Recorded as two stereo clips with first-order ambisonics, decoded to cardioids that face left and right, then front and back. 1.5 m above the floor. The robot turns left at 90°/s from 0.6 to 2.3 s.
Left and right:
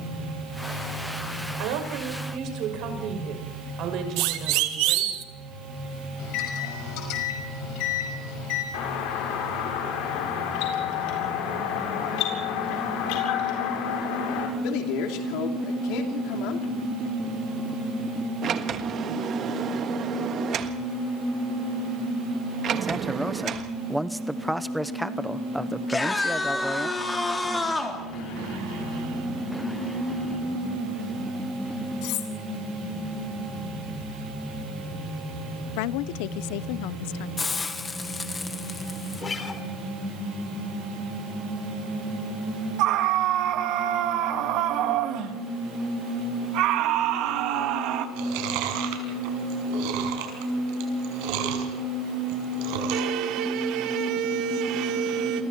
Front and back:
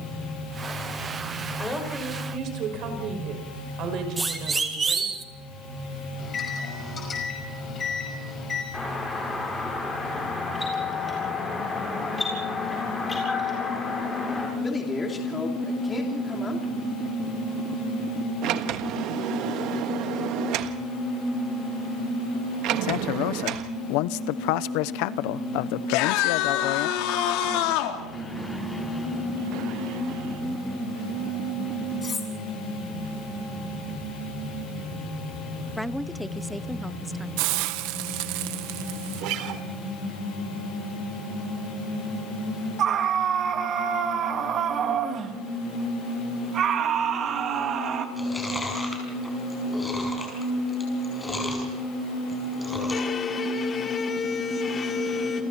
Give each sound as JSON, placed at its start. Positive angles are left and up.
{"t": 1.6, "sound": "a woman speaking", "azimuth_deg": -75, "distance_m": 6.5}
{"t": 4.2, "sound": "a siren", "azimuth_deg": -100, "distance_m": 2.5}
{"t": 6.2, "sound": "a microwave", "azimuth_deg": 65, "distance_m": 5.5}
{"t": 8.7, "sound": "a doorbell", "azimuth_deg": 80, "distance_m": 7.0}
{"t": 14.6, "sound": "a man speaking", "azimuth_deg": 75, "distance_m": 3.0}
{"t": 18.4, "sound": "a sliding door", "azimuth_deg": -145, "distance_m": 1.4}
{"t": 22.8, "sound": "a man speaking", "azimuth_deg": 0, "distance_m": 1.0}
{"t": 25.9, "sound": "a scream", "azimuth_deg": 10, "distance_m": 4.0}
{"t": 32.0, "sound": "cutlery clinking", "azimuth_deg": 70, "distance_m": 3.0}
{"t": 35.8, "sound": "a woman speaking", "azimuth_deg": 90, "distance_m": 0.6}
{"t": 37.4, "sound": "a hiss", "azimuth_deg": 165, "distance_m": 1.1}
{"t": 39.1, "sound": "a guitar", "azimuth_deg": 160, "distance_m": 2.0}
{"t": 42.8, "sound": "a scream", "azimuth_deg": -125, "distance_m": 2.5}
{"t": 48.2, "sound": "chewing", "azimuth_deg": -85, "distance_m": 5.5}
{"t": 52.9, "sound": "a violin", "azimuth_deg": -65, "distance_m": 2.0}